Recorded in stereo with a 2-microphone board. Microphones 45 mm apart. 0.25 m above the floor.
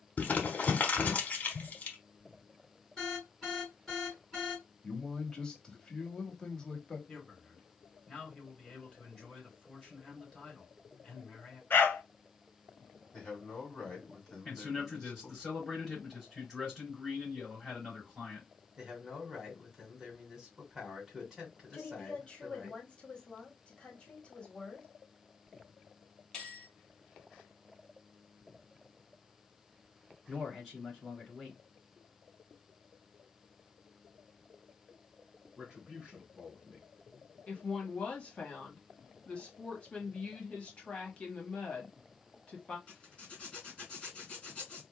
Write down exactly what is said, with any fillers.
You mind just a few little things like that? Here, Bernard. Now he will be able to enjoy the fortune and the title, and marry a... They have no right within... And soon after this, the celebrated hypnotist who dressed in green and yellow had another client. They have no right within their municipal power to attempt to decide... Did he feel true at once to his love, to country, to his word? Nor had she much longer to wait. Retribution followed me. If one was found, the sportsman viewed his track in the mud to find...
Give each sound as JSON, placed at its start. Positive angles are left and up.
{"t": 0.2, "sound": "crumpling", "side_deg": 35, "distance_m": 1.0}
{"t": 3.0, "sound": "an alarm", "side_deg": 5, "distance_m": 3.0}
{"t": 4.8, "sound": "a man speaking", "side_deg": 15, "distance_m": 1.0}
{"t": 7.1, "sound": "a man speaking", "side_deg": 10, "distance_m": 3.5}
{"t": 11.7, "sound": "a dog barking", "side_deg": 50, "distance_m": 1.0}
{"t": 13.1, "sound": "a man speaking", "side_deg": 15, "distance_m": 2.0}
{"t": 14.4, "sound": "a man speaking", "side_deg": 5, "distance_m": 3.5}
{"t": 18.8, "sound": "a man speaking", "side_deg": -10, "distance_m": 1.8}
{"t": 21.7, "sound": "a woman speaking", "side_deg": 25, "distance_m": 1.1}
{"t": 26.3, "sound": "a bell", "side_deg": 15, "distance_m": 2.5}
{"t": 30.3, "sound": "a man speaking", "side_deg": 10, "distance_m": 2.5}
{"t": 35.6, "sound": "a man speaking", "side_deg": -10, "distance_m": 2.5}
{"t": 37.5, "sound": "a woman speaking", "side_deg": 30, "distance_m": 1.7}
{"t": 42.9, "sound": "a zipper", "side_deg": 20, "distance_m": 2.5}